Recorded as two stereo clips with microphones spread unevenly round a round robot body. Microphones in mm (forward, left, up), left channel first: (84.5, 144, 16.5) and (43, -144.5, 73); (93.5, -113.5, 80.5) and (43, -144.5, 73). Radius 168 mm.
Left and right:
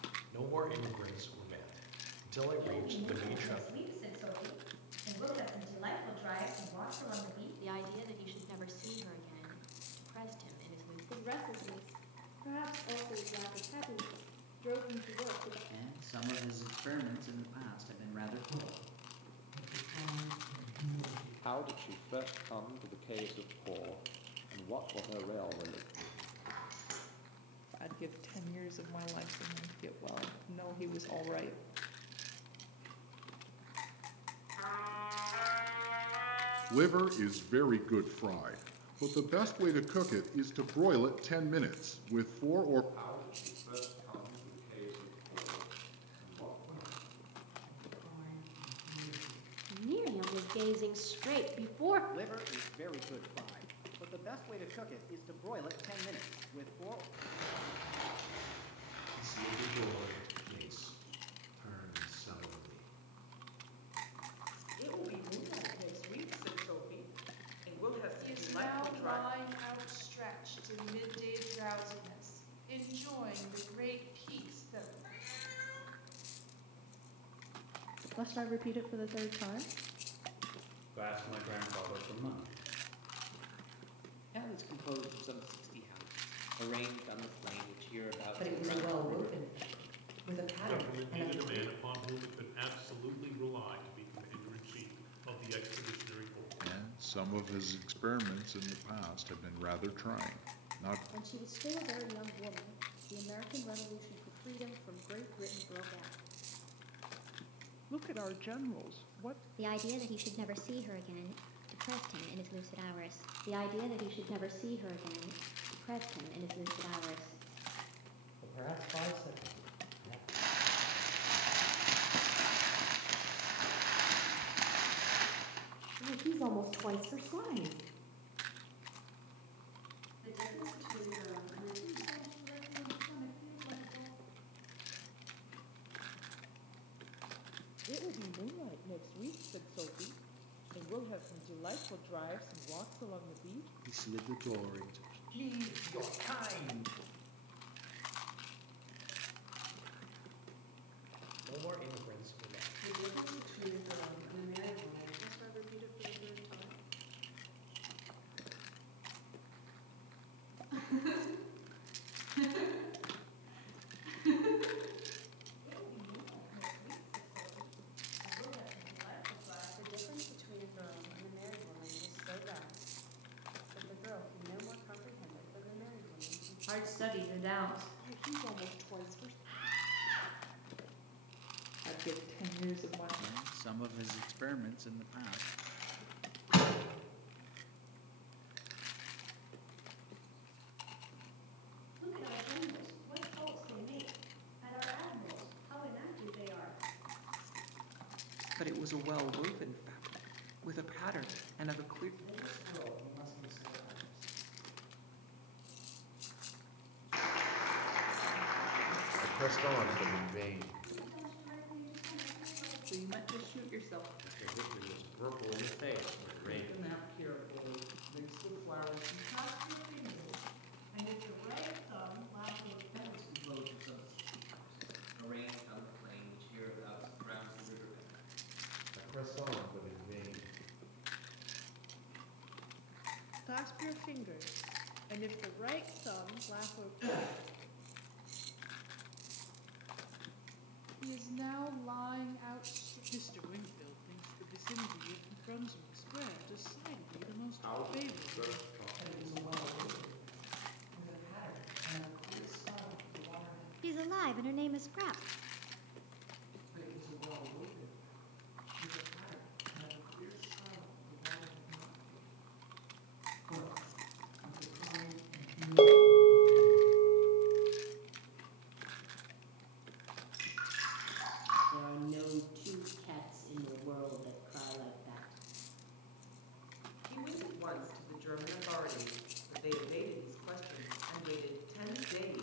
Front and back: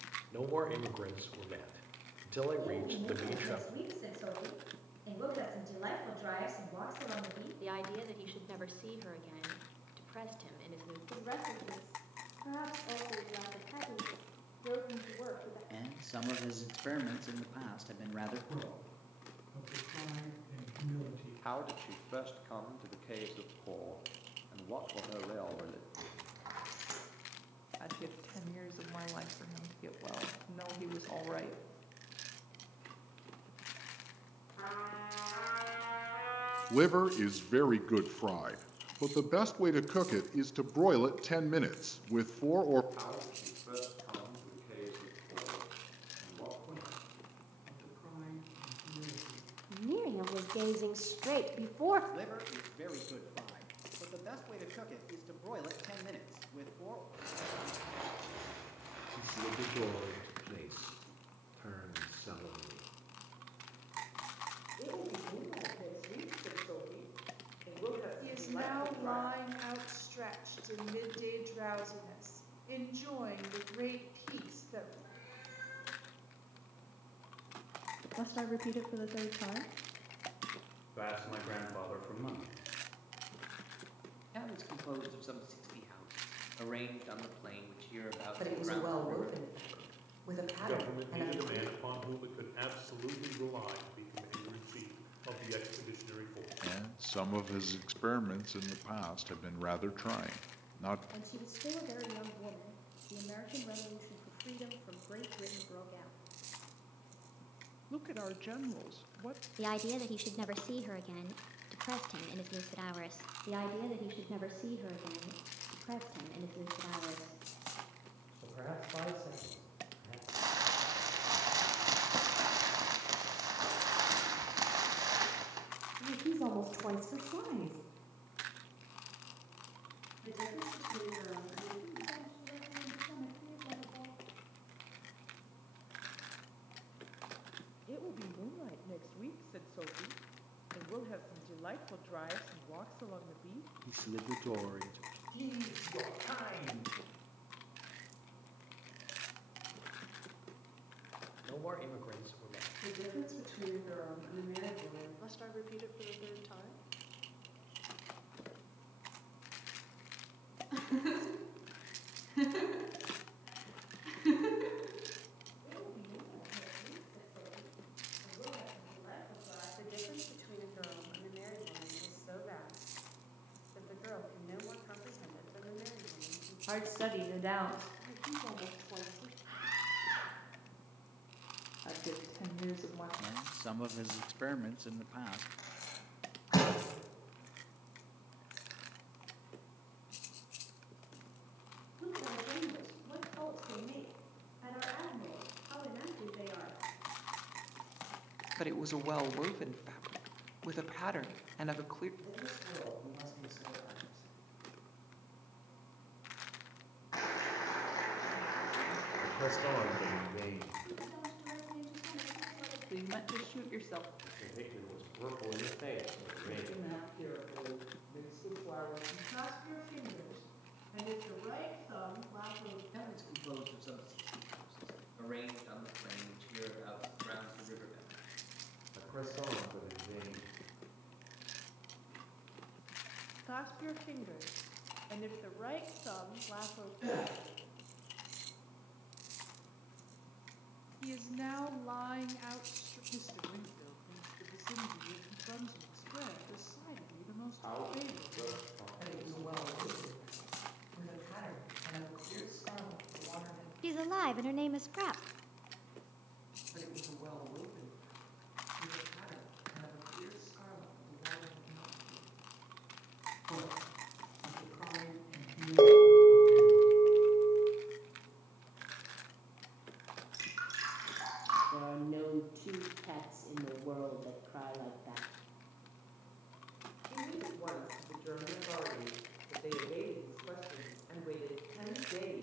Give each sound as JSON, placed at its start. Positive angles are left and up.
{"t": 0.3, "sound": "a man speaking", "azimuth_deg": -95, "distance_m": 2.0}
{"t": 2.6, "sound": "a woman speaking", "azimuth_deg": -130, "distance_m": 6.5}
{"t": 7.6, "sound": "a woman speaking", "azimuth_deg": -85, "distance_m": 2.0}
{"t": 11.1, "sound": "a woman speaking", "azimuth_deg": 30, "distance_m": 1.8}
{"t": 15.7, "sound": "a man speaking", "azimuth_deg": -70, "distance_m": 1.5}
{"t": 18.5, "sound": "a man speaking", "azimuth_deg": -95, "distance_m": 6.0}
{"t": 21.4, "sound": "a man speaking", "azimuth_deg": 110, "distance_m": 0.9}
{"t": 25.9, "sound": "a dropped coin", "azimuth_deg": -165, "distance_m": 1.9}
{"t": 27.8, "sound": "a woman speaking", "azimuth_deg": 90, "distance_m": 1.1}
{"t": 34.6, "sound": "a trumpet", "azimuth_deg": 75, "distance_m": 4.0}
{"t": 36.7, "sound": "a man speaking", "azimuth_deg": -60, "distance_m": 0.8}
{"t": 42.9, "sound": "a man speaking", "azimuth_deg": -95, "distance_m": 6.0}
{"t": 46.7, "sound": "a man speaking", "azimuth_deg": -75, "distance_m": 7.5}
{"t": 49.7, "sound": "a woman speaking", "azimuth_deg": -155, "distance_m": 1.1}
{"t": 52.1, "sound": "a man speaking", "azimuth_deg": 145, "distance_m": 1.5}
{"t": 57.1, "sound": "crumpling", "azimuth_deg": 135, "distance_m": 3.0}
{"t": 59.1, "sound": "a man speaking", "azimuth_deg": -100, "distance_m": 2.0}
{"t": 64.8, "sound": "a woman speaking", "azimuth_deg": 90, "distance_m": 2.5}
{"t": 68.2, "sound": "a woman speaking", "azimuth_deg": -115, "distance_m": 2.5}
{"t": 75.0, "sound": "a cat meowing", "azimuth_deg": 80, "distance_m": 1.5}
{"t": 78.2, "sound": "a woman speaking", "azimuth_deg": 0, "distance_m": 1.2}
{"t": 81.0, "sound": "a man speaking", "azimuth_deg": -25, "distance_m": 2.5}
{"t": 84.3, "sound": "a man speaking", "azimuth_deg": 105, "distance_m": 1.6}
{"t": 88.4, "sound": "a woman speaking", "azimuth_deg": -170, "distance_m": 2.5}
{"t": 90.6, "sound": "a man speaking", "azimuth_deg": -145, "distance_m": 1.9}
{"t": 96.6, "sound": "a man speaking", "azimuth_deg": -45, "distance_m": 0.9}
{"t": 101.1, "sound": "a woman speaking", "azimuth_deg": 25, "distance_m": 1.4}
{"t": 107.9, "sound": "a woman speaking", "azimuth_deg": 135, "distance_m": 0.6}
{"t": 109.6, "sound": "a woman speaking", "azimuth_deg": -40, "distance_m": 0.8}
{"t": 113.5, "sound": "a woman speaking", "azimuth_deg": 165, "distance_m": 1.3}
{"t": 118.4, "sound": "a man speaking", "azimuth_deg": 150, "distance_m": 2.5}
{"t": 120.3, "sound": "crumpling", "azimuth_deg": -155, "distance_m": 0.6}
{"t": 126.0, "sound": "a woman speaking", "azimuth_deg": 170, "distance_m": 1.3}
{"t": 130.2, "sound": "a woman speaking", "azimuth_deg": -125, "distance_m": 8.5}
{"t": 131.8, "sound": "a woman speaking", "azimuth_deg": 75, "distance_m": 2.0}
{"t": 137.9, "sound": "a woman speaking", "azimuth_deg": 95, "distance_m": 0.7}
{"t": 143.8, "sound": "a man speaking", "azimuth_deg": -150, "distance_m": 0.8}
{"t": 145.3, "sound": "a man speaking", "azimuth_deg": 0, "distance_m": 4.0}
{"t": 151.4, "sound": "a man speaking", "azimuth_deg": -35, "distance_m": 2.0}
{"t": 152.8, "sound": "a woman speaking", "azimuth_deg": -110, "distance_m": 7.0}
{"t": 155.2, "sound": "a woman speaking", "azimuth_deg": -45, "distance_m": 2.5}
{"t": 160.7, "sound": "a giggle", "azimuth_deg": -65, "distance_m": 7.5}
{"t": 165.6, "sound": "a woman speaking", "azimuth_deg": 80, "distance_m": 3.5}
{"t": 169.8, "sound": "a woman speaking", "azimuth_deg": -20, "distance_m": 3.0}
{"t": 176.7, "sound": "a woman speaking", "azimuth_deg": -135, "distance_m": 1.6}
{"t": 178.0, "sound": "a woman speaking", "azimuth_deg": 140, "distance_m": 1.6}
{"t": 179.4, "sound": "a scream", "azimuth_deg": -130, "distance_m": 6.5}
{"t": 181.8, "sound": "a woman speaking", "azimuth_deg": 30, "distance_m": 1.6}
{"t": 183.2, "sound": "a man speaking", "azimuth_deg": -110, "distance_m": 0.7}
{"t": 185.6, "sound": "a rattle", "azimuth_deg": 55, "distance_m": 3.0}
{"t": 192.0, "sound": "a woman speaking", "azimuth_deg": -105, "distance_m": 6.0}
{"t": 198.6, "sound": "a woman speaking", "azimuth_deg": -55, "distance_m": 1.3}
{"t": 202.2, "sound": "a man speaking", "azimuth_deg": -135, "distance_m": 5.0}
{"t": 207.1, "sound": "a clap", "azimuth_deg": 55, "distance_m": 3.0}
{"t": 209.2, "sound": "a man speaking", "azimuth_deg": 0, "distance_m": 2.0}
{"t": 210.8, "sound": "a woman speaking", "azimuth_deg": -65, "distance_m": 8.5}
{"t": 212.9, "sound": "a woman speaking", "azimuth_deg": -45, "distance_m": 1.7}
{"t": 214.2, "sound": "a man speaking", "azimuth_deg": 100, "distance_m": 2.0}
{"t": 216.5, "sound": "a woman speaking", "azimuth_deg": 85, "distance_m": 1.9}
{"t": 219.3, "sound": "a woman speaking", "azimuth_deg": -130, "distance_m": 8.0}
{"t": 222.9, "sound": "a man speaking", "azimuth_deg": -65, "distance_m": 7.5}
{"t": 228.9, "sound": "a man speaking", "azimuth_deg": -170, "distance_m": 2.0}
{"t": 233.5, "sound": "a woman speaking", "azimuth_deg": 85, "distance_m": 1.1}
{"t": 237.0, "sound": "a gasp", "azimuth_deg": 125, "distance_m": 4.5}
{"t": 241.0, "sound": "a woman speaking", "azimuth_deg": 180, "distance_m": 1.3}
{"t": 243.1, "sound": "a woman speaking", "azimuth_deg": 40, "distance_m": 1.3}
{"t": 247.6, "sound": "a man speaking", "azimuth_deg": 70, "distance_m": 2.0}
{"t": 249.0, "sound": "a woman speaking", "azimuth_deg": -30, "distance_m": 5.0}
{"t": 253.8, "sound": "a woman speaking", "azimuth_deg": -110, "distance_m": 0.7}
{"t": 256.7, "sound": "a woman speaking", "azimuth_deg": -70, "distance_m": 6.5}
{"t": 263.5, "sound": "a man speaking", "azimuth_deg": -50, "distance_m": 6.0}
{"t": 265.8, "sound": "a bell", "azimuth_deg": 10, "distance_m": 1.4}
{"t": 270.3, "sound": "dripping", "azimuth_deg": -145, "distance_m": 3.5}
{"t": 271.7, "sound": "a woman speaking", "azimuth_deg": -140, "distance_m": 1.6}
{"t": 277.1, "sound": "a woman speaking", "azimuth_deg": 105, "distance_m": 2.0}